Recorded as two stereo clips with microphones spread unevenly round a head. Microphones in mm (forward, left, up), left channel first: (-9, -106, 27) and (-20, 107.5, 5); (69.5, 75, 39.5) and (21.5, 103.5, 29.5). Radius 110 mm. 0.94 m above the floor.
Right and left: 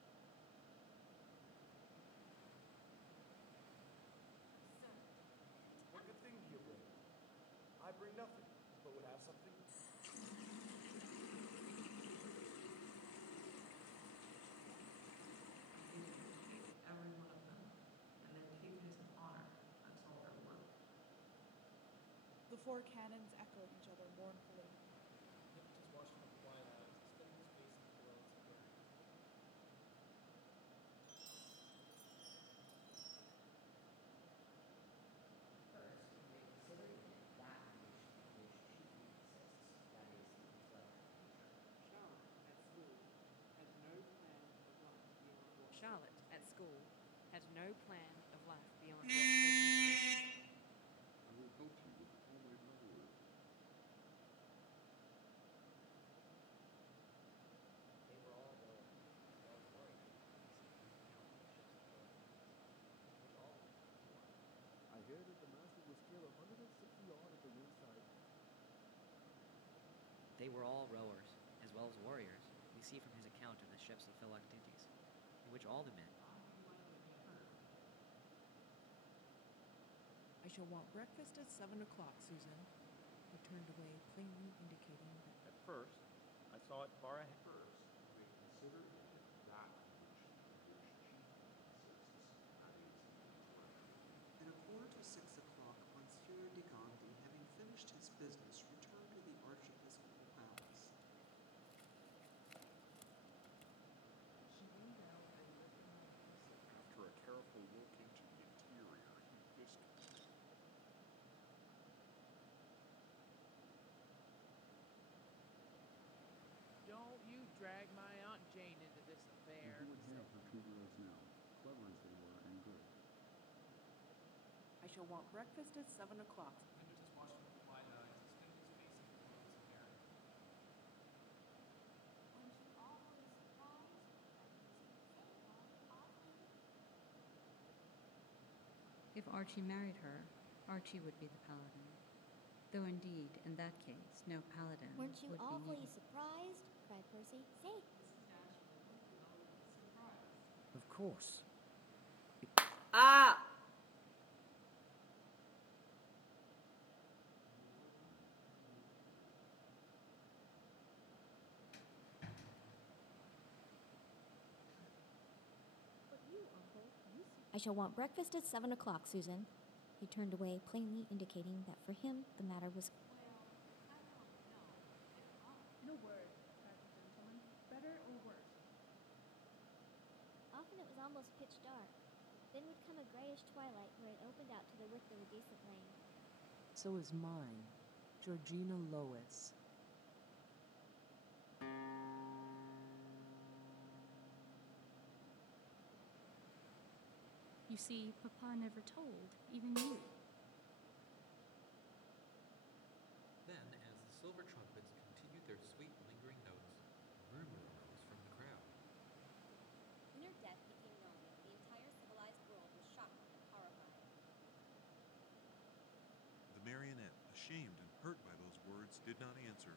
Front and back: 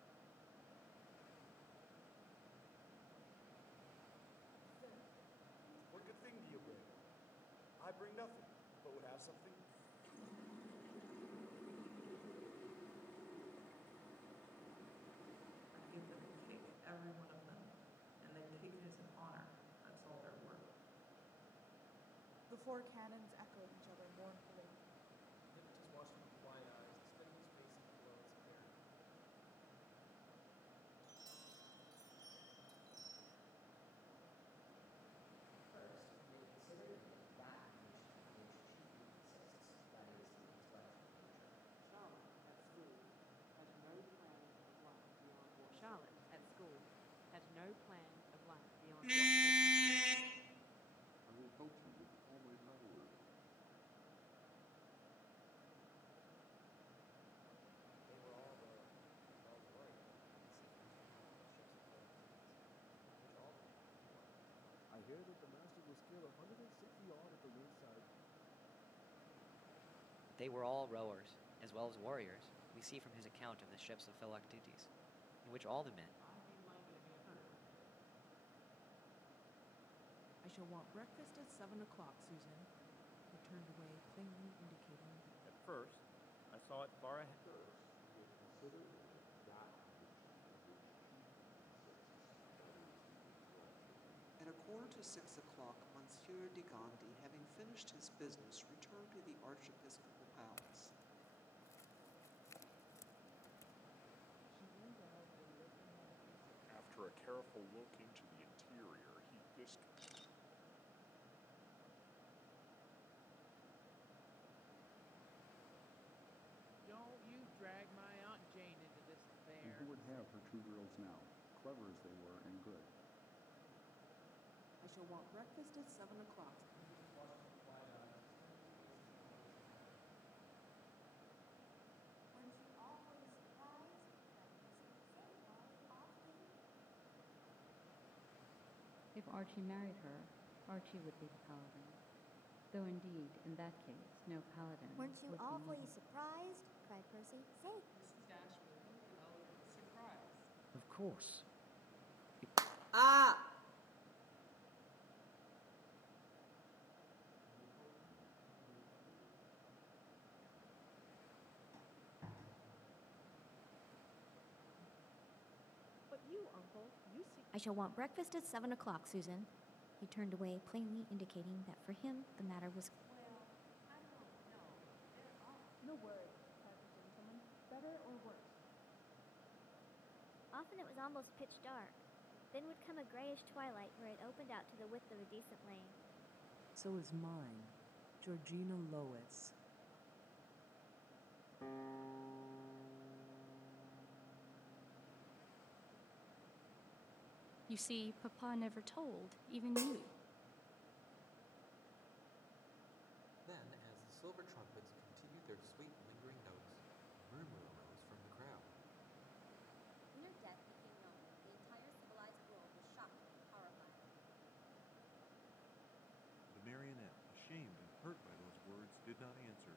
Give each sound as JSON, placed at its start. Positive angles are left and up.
{"t": 4.5, "sound": "a woman speaking", "azimuth_deg": -80, "distance_m": 4.5}
{"t": 5.9, "sound": "a man speaking", "azimuth_deg": 10, "distance_m": 3.5}
{"t": 9.7, "sound": "a running tap", "azimuth_deg": -110, "distance_m": 0.6}
{"t": 15.7, "sound": "a woman speaking", "azimuth_deg": 100, "distance_m": 10.0}
{"t": 22.5, "sound": "a woman speaking", "azimuth_deg": 155, "distance_m": 1.5}
{"t": 25.5, "sound": "a man speaking", "azimuth_deg": -20, "distance_m": 3.5}
{"t": 31.0, "sound": "a chime", "azimuth_deg": 150, "distance_m": 10.0}
{"t": 35.7, "sound": "a man speaking", "azimuth_deg": -10, "distance_m": 6.5}
{"t": 41.8, "sound": "a woman speaking", "azimuth_deg": 145, "distance_m": 3.0}
{"t": 45.7, "sound": "a woman speaking", "azimuth_deg": -140, "distance_m": 0.6}
{"t": 49.0, "sound": "a car horn", "azimuth_deg": 75, "distance_m": 7.0}
{"t": 51.3, "sound": "a man speaking", "azimuth_deg": 130, "distance_m": 2.5}
{"t": 58.0, "sound": "a man speaking", "azimuth_deg": 5, "distance_m": 4.0}
{"t": 64.9, "sound": "a man speaking", "azimuth_deg": -5, "distance_m": 0.8}
{"t": 70.3, "sound": "a man speaking", "azimuth_deg": 75, "distance_m": 1.0}
{"t": 76.2, "sound": "a man speaking", "azimuth_deg": 75, "distance_m": 7.5}
{"t": 80.4, "sound": "a woman speaking", "azimuth_deg": -135, "distance_m": 1.0}
{"t": 85.5, "sound": "a man speaking", "azimuth_deg": 5, "distance_m": 0.8}
{"t": 87.5, "sound": "a man speaking", "azimuth_deg": -60, "distance_m": 3.0}
{"t": 94.4, "sound": "a woman speaking", "azimuth_deg": 65, "distance_m": 3.0}
{"t": 100.6, "sound": "a clink", "azimuth_deg": 0, "distance_m": 3.0}
{"t": 104.5, "sound": "a woman speaking", "azimuth_deg": -115, "distance_m": 1.4}
{"t": 106.7, "sound": "a man speaking", "azimuth_deg": 55, "distance_m": 1.3}
{"t": 110.0, "sound": "a camera shutter", "azimuth_deg": 55, "distance_m": 3.5}
{"t": 116.9, "sound": "a woman speaking", "azimuth_deg": 175, "distance_m": 0.7}
{"t": 119.6, "sound": "a man speaking", "azimuth_deg": 55, "distance_m": 1.7}
{"t": 124.8, "sound": "a woman speaking", "azimuth_deg": 175, "distance_m": 1.8}
{"t": 126.7, "sound": "a man speaking", "azimuth_deg": -90, "distance_m": 6.5}
{"t": 132.3, "sound": "a woman speaking", "azimuth_deg": 105, "distance_m": 6.5}
{"t": 139.2, "sound": "a woman speaking", "azimuth_deg": -140, "distance_m": 1.0}
{"t": 145.0, "sound": "a woman speaking", "azimuth_deg": 150, "distance_m": 1.2}
{"t": 147.9, "sound": "a woman speaking", "azimuth_deg": 65, "distance_m": 8.5}
{"t": 150.7, "sound": "a man speaking", "azimuth_deg": 160, "distance_m": 0.5}
{"t": 152.6, "sound": "a scream", "azimuth_deg": 175, "distance_m": 0.9}
{"t": 157.5, "sound": "a man speaking", "azimuth_deg": 120, "distance_m": 8.0}
{"t": 161.7, "sound": "a rattle", "azimuth_deg": -130, "distance_m": 1.8}
{"t": 166.1, "sound": "a woman speaking", "azimuth_deg": 65, "distance_m": 0.9}
{"t": 167.5, "sound": "a woman speaking", "azimuth_deg": -150, "distance_m": 0.6}
{"t": 173.0, "sound": "a woman speaking", "azimuth_deg": 105, "distance_m": 9.0}
{"t": 175.8, "sound": "a woman speaking", "azimuth_deg": -40, "distance_m": 1.8}
{"t": 180.5, "sound": "a woman speaking", "azimuth_deg": 35, "distance_m": 0.6}
{"t": 186.8, "sound": "a woman speaking", "azimuth_deg": 160, "distance_m": 0.6}
{"t": 191.6, "sound": "a guitar", "azimuth_deg": -105, "distance_m": 0.8}
{"t": 197.7, "sound": "a woman speaking", "azimuth_deg": 65, "distance_m": 0.5}
{"t": 199.8, "sound": "a snare drum", "azimuth_deg": 110, "distance_m": 3.5}
{"t": 203.5, "sound": "a man speaking", "azimuth_deg": 135, "distance_m": 3.0}
{"t": 210.1, "sound": "a woman speaking", "azimuth_deg": 155, "distance_m": 2.0}
{"t": 216.5, "sound": "a man speaking", "azimuth_deg": -95, "distance_m": 0.5}